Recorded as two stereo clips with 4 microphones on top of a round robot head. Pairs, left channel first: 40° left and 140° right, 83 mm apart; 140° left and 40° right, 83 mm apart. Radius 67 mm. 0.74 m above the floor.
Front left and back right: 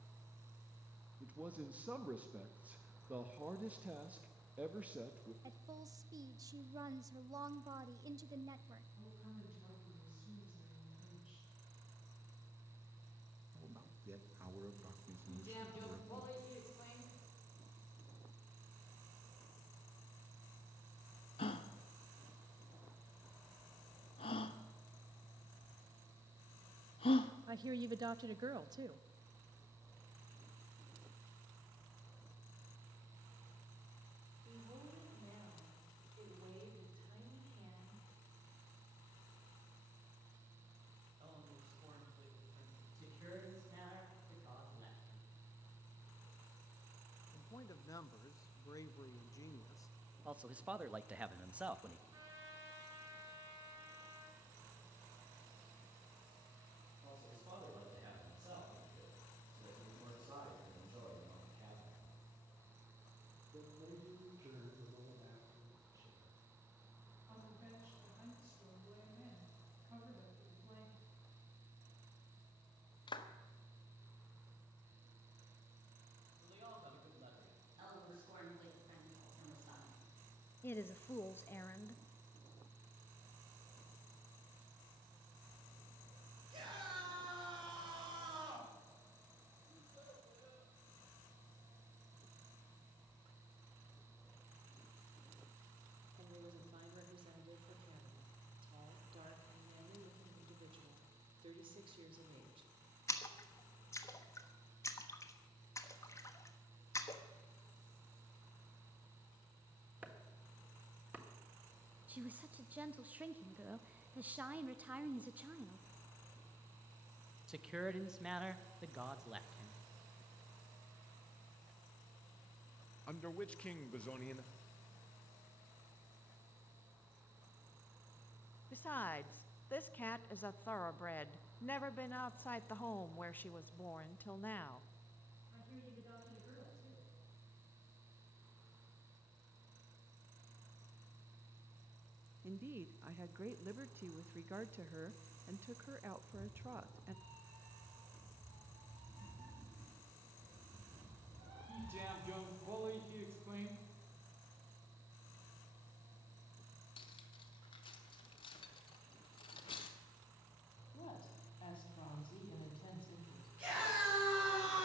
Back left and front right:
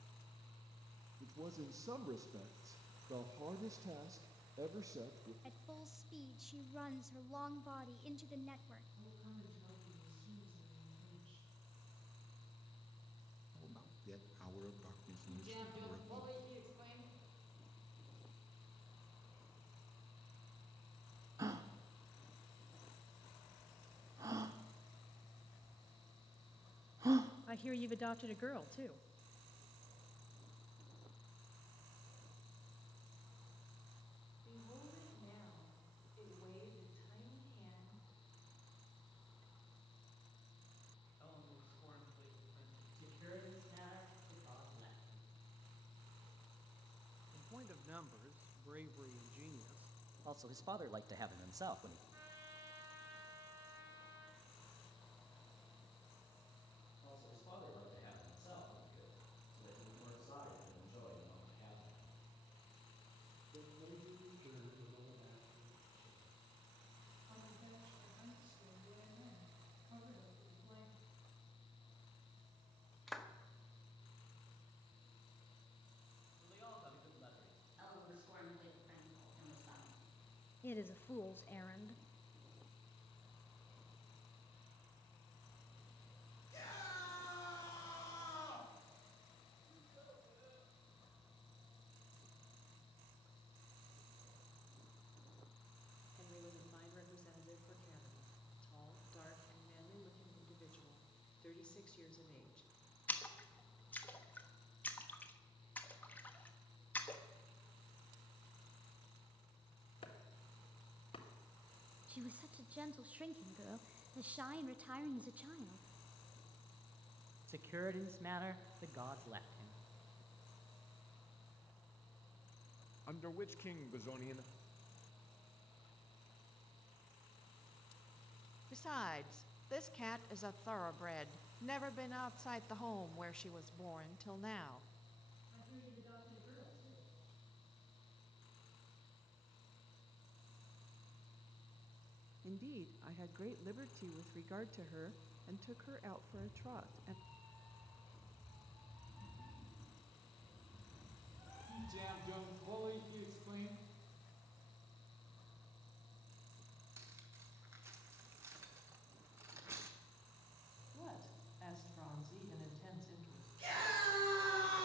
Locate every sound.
1.2 s a man speaking: 70° right, 0.7 m
5.4 s a woman speaking: 125° right, 0.7 m
9.0 s a woman speaking: 65° right, 6.5 m
13.5 s a man speaking: 135° right, 1.2 m
15.2 s a man speaking: 20° right, 3.5 m
21.4 s a gasp: 15° left, 0.6 m
27.5 s a woman speaking: 150° right, 0.6 m
34.5 s a woman speaking: 155° right, 3.5 m
41.2 s a woman speaking: 150° right, 5 m
43.0 s a man speaking: 85° right, 6 m
47.3 s a man speaking: 20° left, 0.6 m
50.2 s a man speaking: 70° right, 0.6 m
52.1 s a trumpet: 95° right, 2.5 m
57.0 s a man speaking: 175° right, 6.5 m
63.5 s a man speaking: 90° right, 2.5 m
67.3 s a woman speaking: 75° right, 7.5 m
73.1 s a clap: 50° left, 1.0 m
76.4 s a man speaking: 145° right, 3.5 m
77.8 s a woman speaking: 115° right, 6.5 m
80.6 s a woman speaking: 90° left, 0.5 m
86.5 s a scream: 165° right, 4 m
89.7 s a child speaking: 105° right, 7 m
96.2 s a woman speaking: 145° right, 2 m
103.1 s a splash: 75° left, 1.2 m
110.0 s chopping: 150° left, 1.5 m
112.1 s a woman speaking: 95° right, 0.6 m
117.5 s a man speaking: 65° right, 0.8 m
123.1 s a man speaking: 105° left, 0.6 m
128.7 s a woman speaking: 70° left, 0.5 m
135.5 s a woman speaking: 90° right, 8 m
142.4 s a woman speaking: 85° right, 0.6 m
146.2 s a cat meowing: 115° right, 8.5 m
151.7 s a man speaking: 75° right, 2.5 m
157.0 s cutlery clinking: 20° left, 1.2 m
160.9 s a woman speaking: 50° left, 1.8 m
163.6 s a scream: 65° right, 8 m